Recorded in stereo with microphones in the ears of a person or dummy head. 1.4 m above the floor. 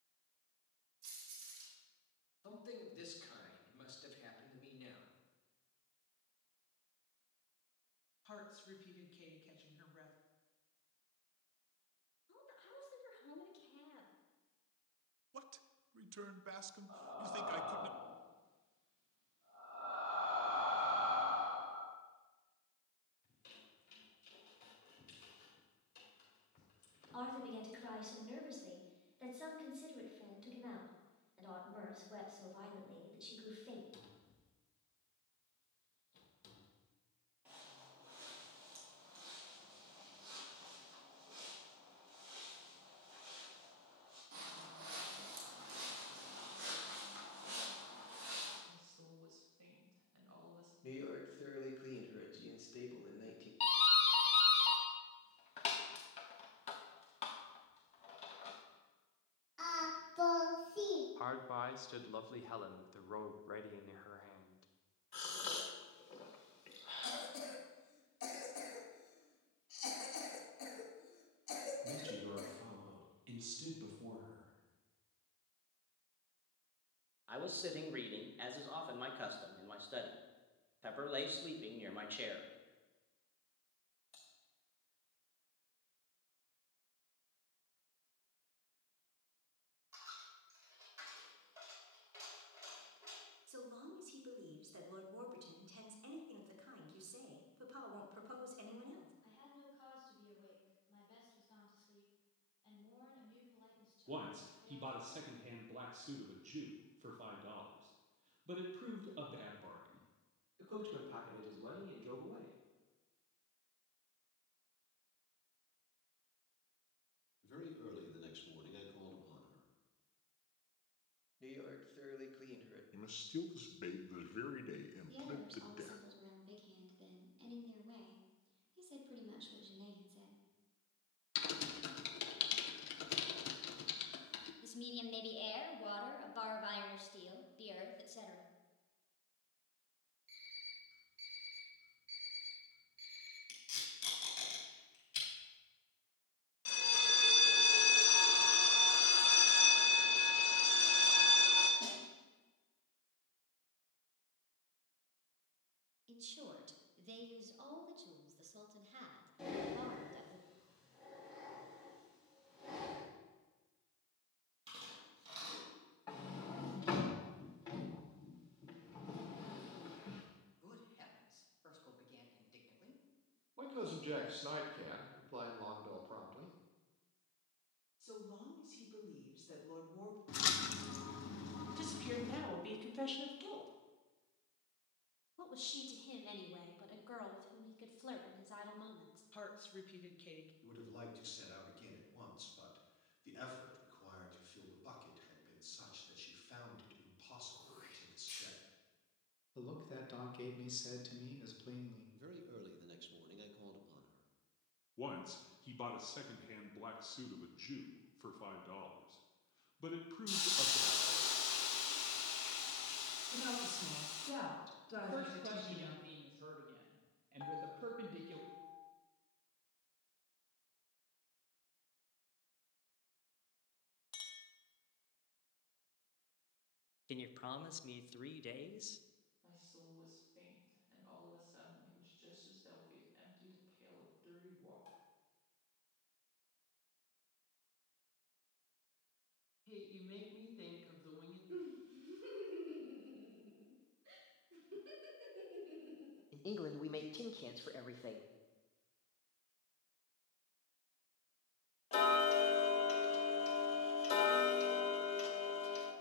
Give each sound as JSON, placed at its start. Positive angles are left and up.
{"t": 1.0, "sound": "keys jangling", "side_deg": -70, "distance_m": 3.0}
{"t": 2.4, "sound": "a man speaking", "side_deg": 80, "distance_m": 2.5}
{"t": 8.2, "sound": "a woman speaking", "side_deg": 80, "distance_m": 2.0}
{"t": 12.3, "sound": "a woman speaking", "side_deg": 60, "distance_m": 3.0}
{"t": 15.3, "sound": "a man speaking", "side_deg": -65, "distance_m": 0.5}
{"t": 16.9, "sound": "breathing", "side_deg": -65, "distance_m": 1.5}
{"t": 23.2, "sound": "a squeak", "side_deg": 55, "distance_m": 4.5}
{"t": 27.1, "sound": "a woman speaking", "side_deg": -5, "distance_m": 4.0}
{"t": 33.9, "sound": "a cupboard door", "side_deg": 45, "distance_m": 1.5}
{"t": 37.5, "sound": "footsteps", "side_deg": -10, "distance_m": 2.0}
{"t": 44.3, "sound": "footsteps", "side_deg": -45, "distance_m": 2.5}
{"t": 48.7, "sound": "a woman speaking", "side_deg": -80, "distance_m": 1.6}
{"t": 50.8, "sound": "a man speaking", "side_deg": 75, "distance_m": 1.4}
{"t": 53.6, "sound": "a doorbell", "side_deg": 30, "distance_m": 0.9}
{"t": 59.6, "sound": "singing", "side_deg": 0, "distance_m": 3.5}
{"t": 61.2, "sound": "a man speaking", "side_deg": 80, "distance_m": 0.8}
{"t": 65.1, "sound": "a gasp", "side_deg": 40, "distance_m": 2.0}
{"t": 67.0, "sound": "a cough", "side_deg": 80, "distance_m": 2.5}
{"t": 71.8, "sound": "a woman speaking", "side_deg": -65, "distance_m": 1.3}
{"t": 77.3, "sound": "a man speaking", "side_deg": -10, "distance_m": 1.2}
{"t": 84.1, "sound": "typing on a keyboard", "side_deg": 35, "distance_m": 1.9}
{"t": 89.9, "sound": "a dropped coin", "side_deg": -15, "distance_m": 3.0}
{"t": 93.5, "sound": "a woman speaking", "side_deg": -70, "distance_m": 1.3}
{"t": 99.2, "sound": "a woman speaking", "side_deg": 30, "distance_m": 3.5}
{"t": 104.1, "sound": "a man speaking", "side_deg": -40, "distance_m": 0.8}
{"t": 110.6, "sound": "a man speaking", "side_deg": -75, "distance_m": 4.5}
{"t": 117.4, "sound": "a man speaking", "side_deg": 65, "distance_m": 2.5}
{"t": 121.4, "sound": "a man speaking", "side_deg": 5, "distance_m": 1.5}
{"t": 122.9, "sound": "a man speaking", "side_deg": 40, "distance_m": 0.6}
{"t": 125.1, "sound": "a woman speaking", "side_deg": -30, "distance_m": 2.5}
{"t": 131.3, "sound": "typing on a keyboard", "side_deg": 65, "distance_m": 0.9}
{"t": 134.6, "sound": "a woman speaking", "side_deg": 35, "distance_m": 1.6}
{"t": 140.3, "sound": "an alarm clock", "side_deg": -60, "distance_m": 3.0}
{"t": 143.5, "sound": "tape being pulled", "side_deg": 65, "distance_m": 3.0}
{"t": 146.7, "sound": "a bell", "side_deg": 80, "distance_m": 1.4}
{"t": 151.8, "sound": "a snare drum", "side_deg": -20, "distance_m": 2.5}
{"t": 156.1, "sound": "a woman speaking", "side_deg": -35, "distance_m": 1.4}
{"t": 159.4, "sound": "breathing", "side_deg": -5, "distance_m": 2.5}
{"t": 164.7, "sound": "chewing", "side_deg": -30, "distance_m": 3.5}
{"t": 166.1, "sound": "a sliding door", "side_deg": 20, "distance_m": 1.4}
{"t": 170.6, "sound": "a man speaking", "side_deg": 20, "distance_m": 2.5}
{"t": 173.6, "sound": "a man speaking", "side_deg": -30, "distance_m": 1.0}
{"t": 178.0, "sound": "a woman speaking", "side_deg": 50, "distance_m": 3.5}
{"t": 180.3, "sound": "a splash", "side_deg": 75, "distance_m": 1.0}
{"t": 181.8, "sound": "a woman speaking", "side_deg": 0, "distance_m": 2.5}
{"t": 185.4, "sound": "a woman speaking", "side_deg": 80, "distance_m": 1.8}
{"t": 189.3, "sound": "a woman speaking", "side_deg": 10, "distance_m": 1.3}
{"t": 190.6, "sound": "a man speaking", "side_deg": 50, "distance_m": 3.0}
{"t": 197.5, "sound": "throat clearing", "side_deg": 40, "distance_m": 1.5}
{"t": 199.6, "sound": "a man speaking", "side_deg": 25, "distance_m": 1.2}
{"t": 202.1, "sound": "a man speaking", "side_deg": -50, "distance_m": 0.7}
{"t": 205.0, "sound": "a man speaking", "side_deg": 20, "distance_m": 0.7}
{"t": 210.3, "sound": "a hiss", "side_deg": 70, "distance_m": 1.2}
{"t": 213.3, "sound": "a woman speaking", "side_deg": 60, "distance_m": 4.0}
{"t": 215.0, "sound": "a woman speaking", "side_deg": -35, "distance_m": 0.7}
{"t": 217.4, "sound": "a piano", "side_deg": 80, "distance_m": 1.0}
{"t": 224.1, "sound": "a clink", "side_deg": 25, "distance_m": 0.8}
{"t": 227.1, "sound": "a man speaking", "side_deg": 50, "distance_m": 0.6}
{"t": 229.4, "sound": "a woman speaking", "side_deg": -10, "distance_m": 3.0}
{"t": 234.8, "sound": "a pop", "side_deg": 35, "distance_m": 2.5}
{"t": 239.7, "sound": "a woman speaking", "side_deg": 35, "distance_m": 2.0}
{"t": 241.5, "sound": "laughter", "side_deg": -60, "distance_m": 3.5}
{"t": 246.3, "sound": "a man speaking", "side_deg": 20, "distance_m": 0.8}
{"t": 251.9, "sound": "ticking", "side_deg": 35, "distance_m": 1.8}